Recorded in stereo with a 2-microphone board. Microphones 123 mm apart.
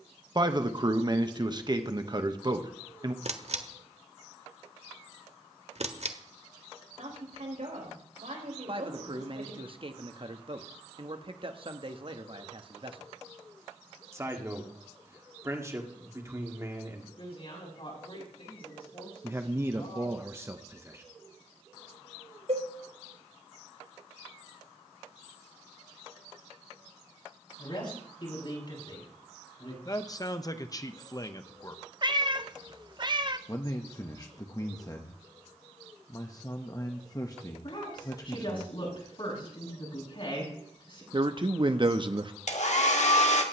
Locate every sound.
0.3 s a man speaking: 35° right (ahead or behind), 1.2 m
3.2 s a camera shutter: 60° right (ahead or behind), 1.1 m
7.0 s a woman speaking: 80° right, 5 m
8.7 s a man speaking: 45° right (ahead or behind), 1.2 m
14.1 s a man speaking: 25° right (ahead or behind), 2 m
17.2 s a woman speaking: 50° left (ahead or behind), 9 m
19.2 s a man speaking: 20° right (ahead or behind), 0.9 m
22.5 s a cowbell: 65° right (ahead or behind), 2.5 m
27.6 s a man speaking: 40° left (ahead or behind), 6.5 m
29.9 s a man speaking: 30° left (ahead or behind), 1.0 m
32.0 s a cat meowing: 40° right (ahead or behind), 0.7 m
33.5 s a man speaking: 30° left (ahead or behind), 1.1 m
37.6 s a woman speaking: 45° left (ahead or behind), 6.5 m
41.1 s a man speaking: 40° right (ahead or behind), 0.9 m
42.5 s a hair dryer: 70° left (ahead or behind), 1.5 m